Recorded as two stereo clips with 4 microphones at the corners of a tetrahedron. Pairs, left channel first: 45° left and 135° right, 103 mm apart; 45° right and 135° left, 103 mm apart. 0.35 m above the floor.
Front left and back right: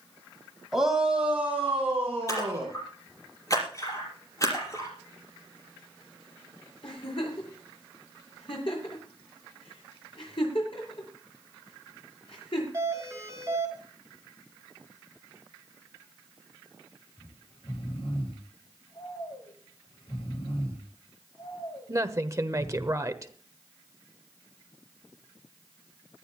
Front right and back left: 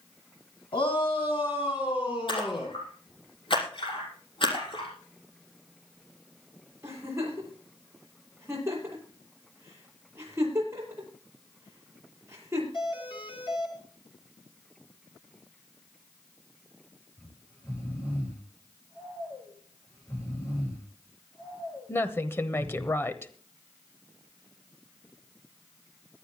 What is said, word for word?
Oh! Nothing can make it right.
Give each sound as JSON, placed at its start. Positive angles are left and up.
{"t": 0.7, "sound": "a shout", "azimuth_deg": -50, "distance_m": 3.0}
{"t": 2.3, "sound": "a splash", "azimuth_deg": -10, "distance_m": 5.5}
{"t": 6.8, "sound": "a giggle", "azimuth_deg": 70, "distance_m": 6.0}
{"t": 12.7, "sound": "a doorbell", "azimuth_deg": -75, "distance_m": 4.0}
{"t": 17.2, "sound": "snoring", "azimuth_deg": 25, "distance_m": 9.5}
{"t": 21.9, "sound": "a woman speaking", "azimuth_deg": -95, "distance_m": 1.0}